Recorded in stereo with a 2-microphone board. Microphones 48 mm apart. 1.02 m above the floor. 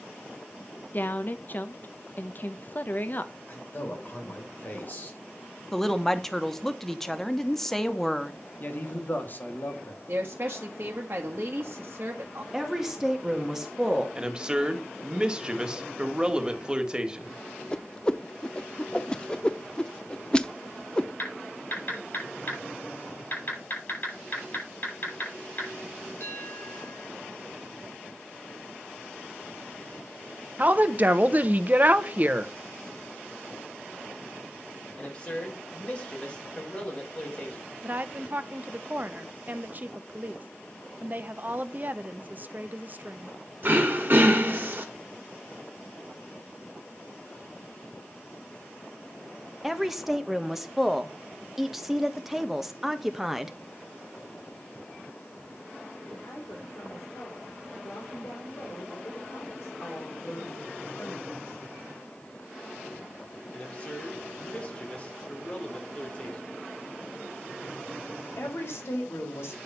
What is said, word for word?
Down it jumped and came fluttering up. I fell upon my face. The little mud turtles looked at each other and didn't say a word. Yet even thus, I love her. They are especially favored by the ladies who serve at all. Every stateroom was full. An absurd, mischievous, irrelevant flirtation. How the devil did he get out here? An absurd, mischievous, irrelevant flirtation. But I've been talking to the coroner and the chief of police, and they have all of the evidence as straight as a string. Every stateroom was full, each seat at the tables occupied. Every stateroom was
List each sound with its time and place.
0.9 s a woman speaking: 45° left (ahead or behind), 0.9 m
3.5 s a man speaking: 40° left (ahead or behind), 4 m
5.7 s a woman speaking: 10° left (ahead or behind), 0.9 m
8.6 s a man speaking: 45° left (ahead or behind), 2.0 m
10.1 s a woman speaking: 50° right (ahead or behind), 1.3 m
12.5 s a woman speaking: 10° right (ahead or behind), 1.8 m
14.2 s a man speaking: 20° right (ahead or behind), 1.4 m
17.7 s a whoosh: 15° left (ahead or behind), 0.5 m
21.2 s typing on a keyboard: 40° left (ahead or behind), 8.5 m
26.2 s a bell: 60° left (ahead or behind), 4 m
30.6 s a woman speaking: 35° right (ahead or behind), 0.7 m
35.0 s a man speaking: 25° left (ahead or behind), 4.5 m
37.8 s a woman speaking: 40° right (ahead or behind), 0.8 m
43.6 s throat clearing: 45° right (ahead or behind), 2.0 m
49.6 s a woman speaking: 5° right (ahead or behind), 1.1 m
56.1 s a woman speaking: 70° left (ahead or behind), 4 m
59.8 s a woman speaking: 30° left (ahead or behind), 5 m
63.5 s a man speaking: 25° left (ahead or behind), 3 m
68.4 s a woman speaking: 65° left (ahead or behind), 3.5 m